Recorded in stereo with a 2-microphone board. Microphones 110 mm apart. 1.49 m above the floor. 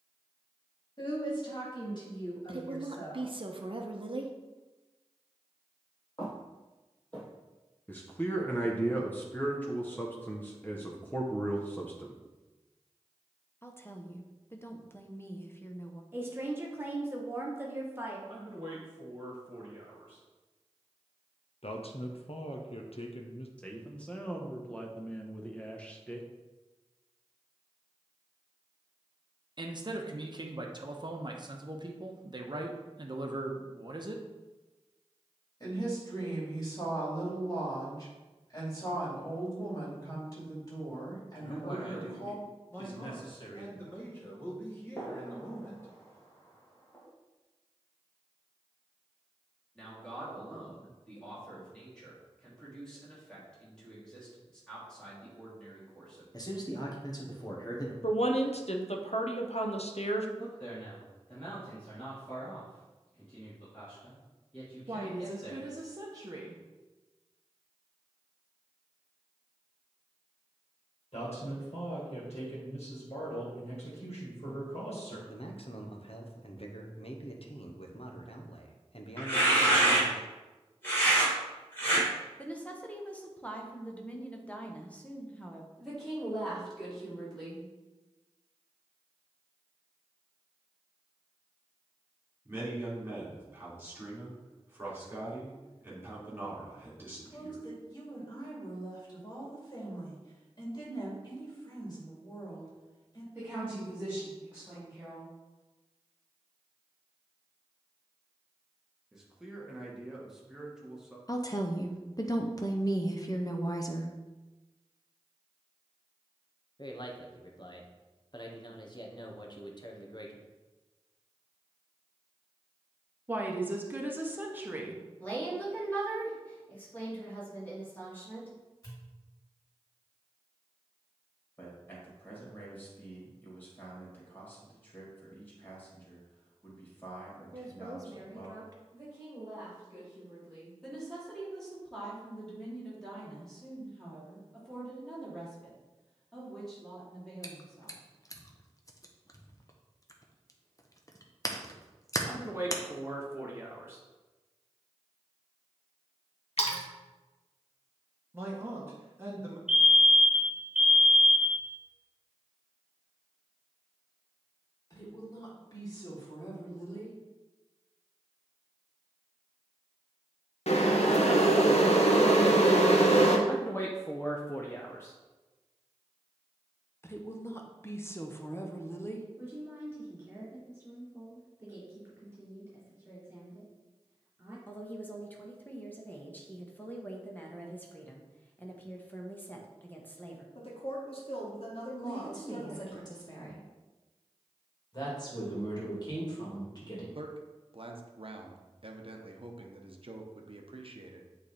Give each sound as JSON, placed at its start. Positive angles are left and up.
{"t": 1.0, "sound": "a woman speaking", "side_deg": 40, "distance_m": 2.5}
{"t": 2.5, "sound": "a woman speaking", "side_deg": -50, "distance_m": 0.7}
{"t": 6.2, "sound": "footsteps", "side_deg": 35, "distance_m": 2.0}
{"t": 7.9, "sound": "a man speaking", "side_deg": 15, "distance_m": 0.8}
{"t": 13.6, "sound": "a woman speaking", "side_deg": 20, "distance_m": 0.8}
{"t": 16.1, "sound": "a woman speaking", "side_deg": -20, "distance_m": 1.3}
{"t": 18.3, "sound": "a man speaking", "side_deg": -40, "distance_m": 1.5}
{"t": 21.6, "sound": "a man speaking", "side_deg": 65, "distance_m": 0.6}
{"t": 23.6, "sound": "a man speaking", "side_deg": 10, "distance_m": 1.0}
{"t": 29.6, "sound": "a man speaking", "side_deg": -40, "distance_m": 0.8}
{"t": 35.6, "sound": "a woman speaking", "side_deg": 30, "distance_m": 3.0}
{"t": 41.4, "sound": "a man speaking", "side_deg": 45, "distance_m": 1.8}
{"t": 42.7, "sound": "a man speaking", "side_deg": 20, "distance_m": 1.7}
{"t": 45.0, "sound": "a gunshot", "side_deg": 30, "distance_m": 2.0}
{"t": 49.8, "sound": "a man speaking", "side_deg": 5, "distance_m": 2.5}
{"t": 56.3, "sound": "a man speaking", "side_deg": 35, "distance_m": 1.1}
{"t": 58.0, "sound": "a woman speaking", "side_deg": 70, "distance_m": 0.8}
{"t": 60.4, "sound": "a man speaking", "side_deg": 15, "distance_m": 2.5}
{"t": 64.9, "sound": "a woman speaking", "side_deg": -35, "distance_m": 0.7}
{"t": 71.1, "sound": "a man speaking", "side_deg": 70, "distance_m": 1.8}
{"t": 75.3, "sound": "a man speaking", "side_deg": 60, "distance_m": 0.9}
{"t": 79.2, "sound": "tearing paper", "side_deg": 20, "distance_m": 2.5}
{"t": 82.4, "sound": "a woman speaking", "side_deg": 10, "distance_m": 1.0}
{"t": 85.8, "sound": "a woman speaking", "side_deg": 5, "distance_m": 3.0}
{"t": 92.5, "sound": "a man speaking", "side_deg": -15, "distance_m": 3.0}
{"t": 97.2, "sound": "a woman speaking", "side_deg": 35, "distance_m": 2.5}
{"t": 103.3, "sound": "a woman speaking", "side_deg": -15, "distance_m": 3.0}
{"t": 109.1, "sound": "a man speaking", "side_deg": -5, "distance_m": 1.5}
{"t": 111.3, "sound": "a woman speaking", "side_deg": 35, "distance_m": 0.5}
{"t": 116.8, "sound": "a man speaking", "side_deg": 40, "distance_m": 1.0}
{"t": 123.3, "sound": "a woman speaking", "side_deg": -15, "distance_m": 1.0}
{"t": 125.2, "sound": "a woman speaking", "side_deg": 15, "distance_m": 2.5}
{"t": 128.8, "sound": "a pop", "side_deg": 30, "distance_m": 2.5}
{"t": 131.6, "sound": "a man speaking", "side_deg": 20, "distance_m": 2.0}
{"t": 137.5, "sound": "a woman speaking", "side_deg": -35, "distance_m": 0.9}
{"t": 138.9, "sound": "a woman speaking", "side_deg": -15, "distance_m": 2.5}
{"t": 140.8, "sound": "a woman speaking", "side_deg": 5, "distance_m": 3.5}
{"t": 147.4, "sound": "chewing", "side_deg": 30, "distance_m": 0.7}
{"t": 152.3, "sound": "a man speaking", "side_deg": -25, "distance_m": 1.4}
{"t": 156.6, "sound": "a splash", "side_deg": 65, "distance_m": 1.1}
{"t": 158.3, "sound": "a man speaking", "side_deg": -20, "distance_m": 1.0}
{"t": 159.7, "sound": "a fire alarm", "side_deg": -5, "distance_m": 0.9}
{"t": 164.9, "sound": "a woman speaking", "side_deg": 35, "distance_m": 2.0}
{"t": 170.7, "sound": "boiling", "side_deg": 75, "distance_m": 0.9}
{"t": 173.5, "sound": "a man speaking", "side_deg": 20, "distance_m": 0.5}
{"t": 177.0, "sound": "a woman speaking", "side_deg": 25, "distance_m": 0.7}
{"t": 179.4, "sound": "a woman speaking", "side_deg": -20, "distance_m": 3.5}
{"t": 184.7, "sound": "a woman speaking", "side_deg": 15, "distance_m": 1.1}
{"t": 190.6, "sound": "a woman speaking", "side_deg": 55, "distance_m": 1.7}
{"t": 192.0, "sound": "a woman speaking", "side_deg": 40, "distance_m": 2.5}
{"t": 194.9, "sound": "a woman speaking", "side_deg": 40, "distance_m": 2.5}
{"t": 197.2, "sound": "a man speaking", "side_deg": -55, "distance_m": 0.8}